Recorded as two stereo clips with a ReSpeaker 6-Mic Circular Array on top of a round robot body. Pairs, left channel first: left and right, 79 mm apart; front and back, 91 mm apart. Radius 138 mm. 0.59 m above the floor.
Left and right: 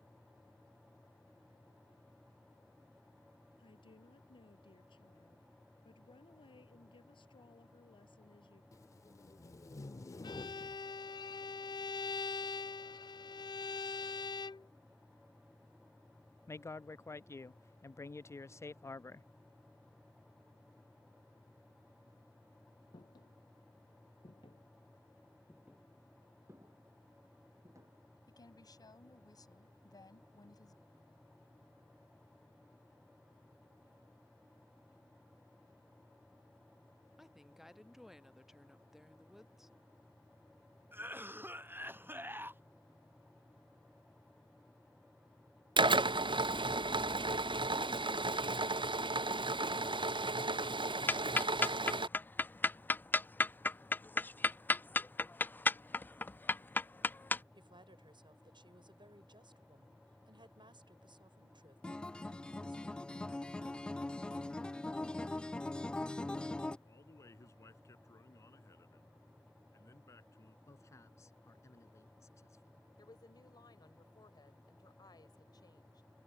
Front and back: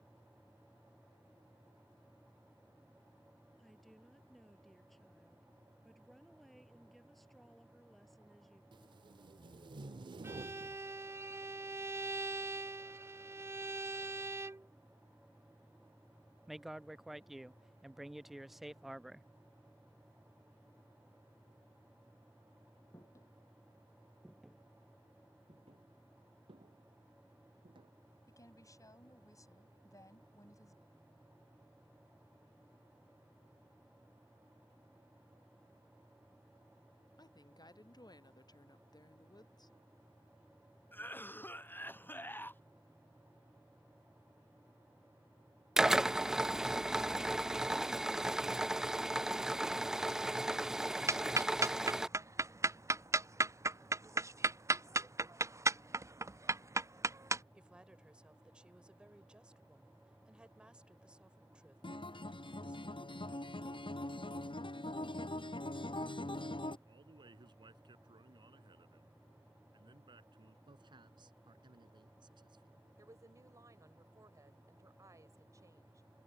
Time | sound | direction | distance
3.6 | a woman speaking | 90° left | ?
8.7 | tape being pulled | 145° left | ?
10.2 | a violin | 120° left | ?
16.5 | a man speaking | 95° left | ?
22.9 | footsteps | 60° left | ?
28.3 | a woman speaking | 55° left | ?
37.2 | a woman speaking | 5° right | ?
40.9 | a cough | 50° right | ?
45.8 | a drill | 95° right | ?
51.1 | ticking | 145° left | ?
57.5 | a woman speaking | 100° right | ?
61.8 | a guitar | 15° left | ?
66.9 | a man speaking | 145° left | ?
70.7 | a man speaking | 145° left | ?
73.0 | a woman speaking | 125° left | ?